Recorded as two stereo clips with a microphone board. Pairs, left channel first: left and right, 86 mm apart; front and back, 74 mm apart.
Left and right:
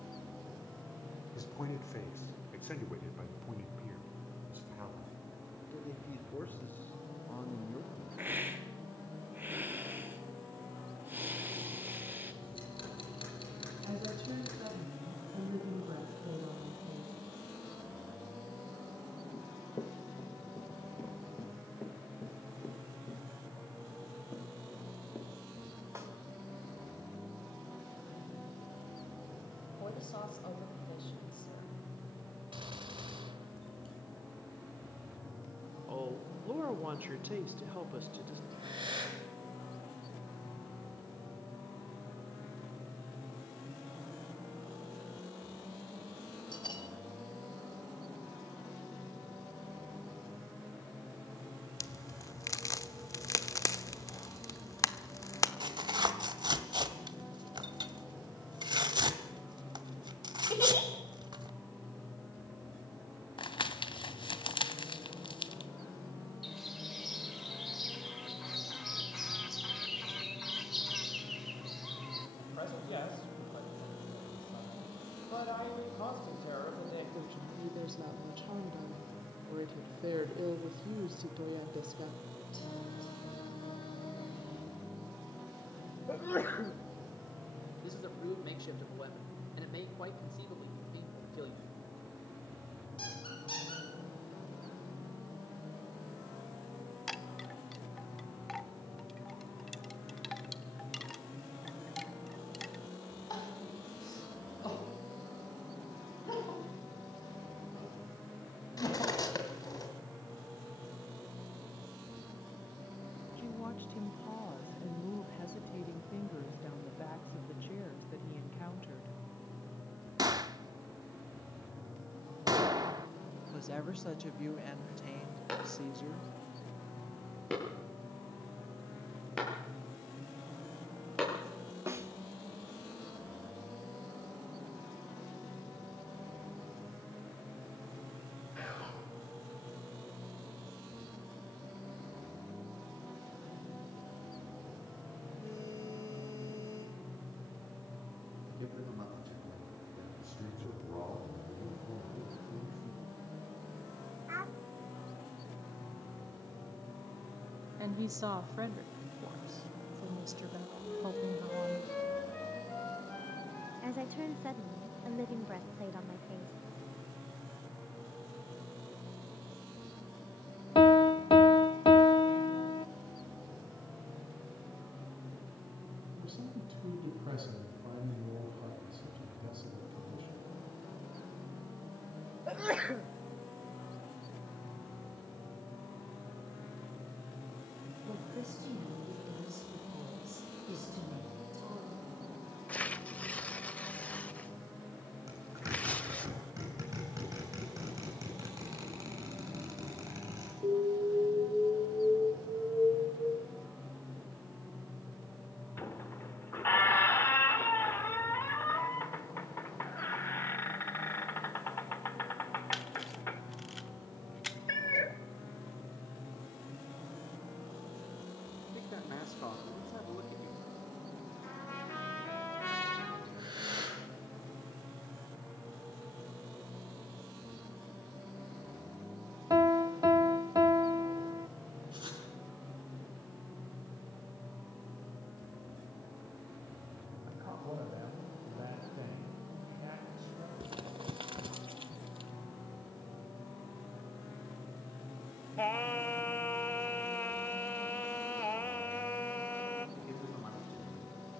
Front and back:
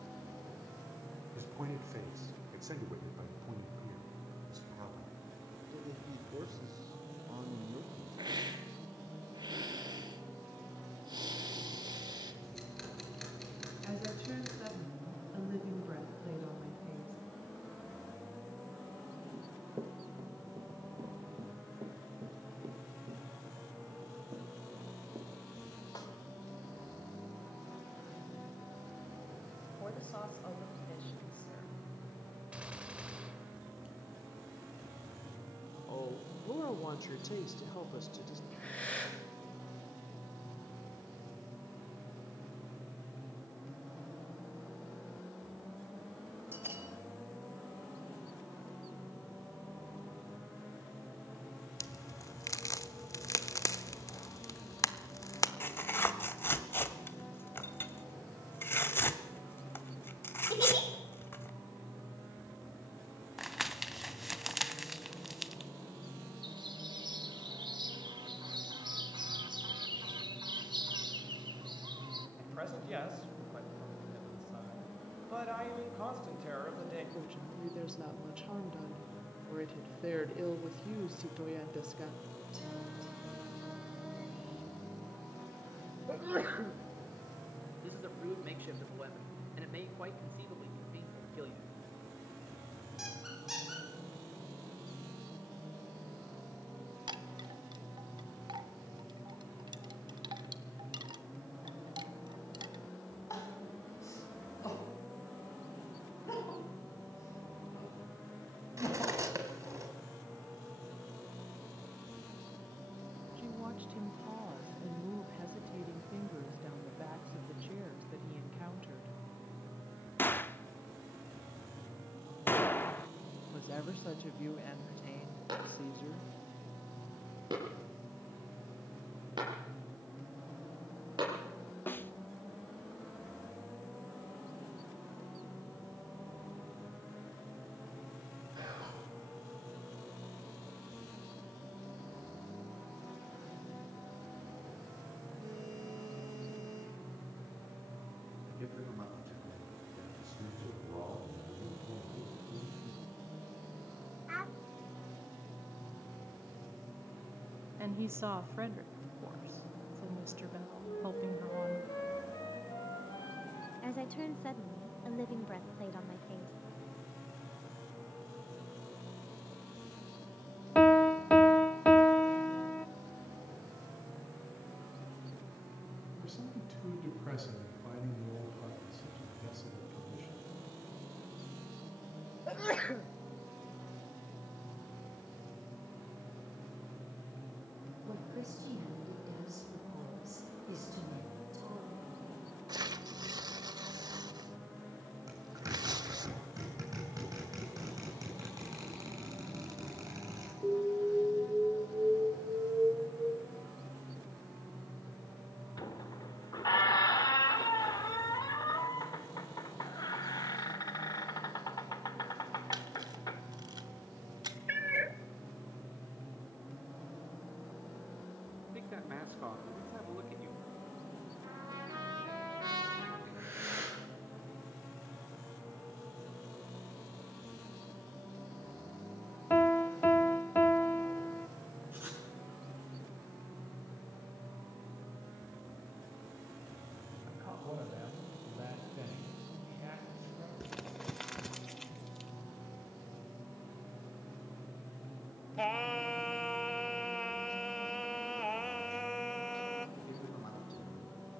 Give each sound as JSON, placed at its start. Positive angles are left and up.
{"t": 1.4, "sound": "a man speaking", "azimuth_deg": 125, "distance_m": 2.5}
{"t": 5.6, "sound": "a man speaking", "azimuth_deg": 155, "distance_m": 1.6}
{"t": 8.2, "sound": "a hiss", "azimuth_deg": -160, "distance_m": 2.0}
{"t": 12.4, "sound": "ticking", "azimuth_deg": 85, "distance_m": 5.5}
{"t": 13.8, "sound": "a woman speaking", "azimuth_deg": -115, "distance_m": 7.5}
{"t": 19.3, "sound": "running footsteps", "azimuth_deg": 135, "distance_m": 1.6}
{"t": 25.9, "sound": "a snare drum", "azimuth_deg": -30, "distance_m": 3.0}
{"t": 29.8, "sound": "a woman speaking", "azimuth_deg": 70, "distance_m": 2.5}
{"t": 32.5, "sound": "a gunshot", "azimuth_deg": -105, "distance_m": 1.4}
{"t": 35.9, "sound": "a woman speaking", "azimuth_deg": -25, "distance_m": 1.5}
{"t": 38.5, "sound": "breathing", "azimuth_deg": -75, "distance_m": 6.0}
{"t": 46.5, "sound": "a bell", "azimuth_deg": 120, "distance_m": 1.8}
{"t": 51.8, "sound": "a crack", "azimuth_deg": 40, "distance_m": 0.9}
{"t": 55.6, "sound": "tearing paper", "azimuth_deg": -60, "distance_m": 1.3}
{"t": 60.5, "sound": "a giggle", "azimuth_deg": 30, "distance_m": 3.5}
{"t": 63.4, "sound": "crumpling", "azimuth_deg": 95, "distance_m": 1.0}
{"t": 66.4, "sound": "a bird", "azimuth_deg": -175, "distance_m": 1.2}
{"t": 72.4, "sound": "a man speaking", "azimuth_deg": 100, "distance_m": 2.5}
{"t": 77.1, "sound": "a woman speaking", "azimuth_deg": -100, "distance_m": 1.6}
{"t": 82.5, "sound": "singing", "azimuth_deg": 100, "distance_m": 3.0}
{"t": 86.1, "sound": "a sneeze", "azimuth_deg": 130, "distance_m": 0.7}
{"t": 87.8, "sound": "a man speaking", "azimuth_deg": 115, "distance_m": 1.9}
{"t": 93.0, "sound": "a squeak", "azimuth_deg": 95, "distance_m": 7.5}
{"t": 97.1, "sound": "a chime", "azimuth_deg": 175, "distance_m": 1.0}
{"t": 103.3, "sound": "crying", "azimuth_deg": 50, "distance_m": 5.5}
{"t": 108.8, "sound": "cutlery clinking", "azimuth_deg": 135, "distance_m": 3.0}
{"t": 113.4, "sound": "a woman speaking", "azimuth_deg": 130, "distance_m": 0.8}
{"t": 120.2, "sound": "a gunshot", "azimuth_deg": -60, "distance_m": 0.7}
{"t": 123.5, "sound": "a woman speaking", "azimuth_deg": 15, "distance_m": 0.7}
{"t": 125.5, "sound": "a clap", "azimuth_deg": 170, "distance_m": 9.0}
{"t": 131.9, "sound": "a snare drum", "azimuth_deg": -50, "distance_m": 0.6}
{"t": 138.6, "sound": "whispering", "azimuth_deg": 165, "distance_m": 8.5}
{"t": 145.4, "sound": "a phone buzzing", "azimuth_deg": 150, "distance_m": 9.5}
{"t": 148.5, "sound": "a man speaking", "azimuth_deg": -125, "distance_m": 7.5}
{"t": 150.2, "sound": "a man speaking", "azimuth_deg": 140, "distance_m": 10.0}
{"t": 154.3, "sound": "a child speaking", "azimuth_deg": -105, "distance_m": 0.5}
{"t": 157.8, "sound": "a woman speaking", "azimuth_deg": -130, "distance_m": 1.0}
{"t": 160.8, "sound": "a flute", "azimuth_deg": 20, "distance_m": 5.5}
{"t": 163.8, "sound": "a woman speaking", "azimuth_deg": -50, "distance_m": 0.6}
{"t": 170.8, "sound": "a piano", "azimuth_deg": 75, "distance_m": 0.6}
{"t": 176.1, "sound": "a man speaking", "azimuth_deg": -90, "distance_m": 6.0}
{"t": 182.5, "sound": "a sneeze", "azimuth_deg": -40, "distance_m": 0.5}
{"t": 188.1, "sound": "a woman speaking", "azimuth_deg": -145, "distance_m": 2.5}
{"t": 192.7, "sound": "tearing paper", "azimuth_deg": 160, "distance_m": 0.7}
{"t": 195.3, "sound": "a zipper", "azimuth_deg": -140, "distance_m": 8.5}
{"t": 200.6, "sound": "an alarm", "azimuth_deg": -110, "distance_m": 8.5}
{"t": 205.8, "sound": "a squeak", "azimuth_deg": 30, "distance_m": 1.2}
{"t": 212.7, "sound": "a camera shutter", "azimuth_deg": 180, "distance_m": 1.2}
{"t": 214.7, "sound": "a cat meowing", "azimuth_deg": 120, "distance_m": 0.7}
{"t": 218.7, "sound": "a man speaking", "azimuth_deg": 120, "distance_m": 1.8}
{"t": 221.4, "sound": "a trumpet", "azimuth_deg": 150, "distance_m": 8.0}
{"t": 223.2, "sound": "breathing", "azimuth_deg": -120, "distance_m": 5.5}
{"t": 229.5, "sound": "a piano", "azimuth_deg": -60, "distance_m": 0.6}
{"t": 231.9, "sound": "writing", "azimuth_deg": -115, "distance_m": 7.0}
{"t": 237.3, "sound": "a man speaking", "azimuth_deg": -125, "distance_m": 3.0}
{"t": 240.6, "sound": "crumpling", "azimuth_deg": -85, "distance_m": 1.0}
{"t": 245.6, "sound": "singing", "azimuth_deg": 70, "distance_m": 0.9}
{"t": 250.0, "sound": "a man speaking", "azimuth_deg": 25, "distance_m": 7.0}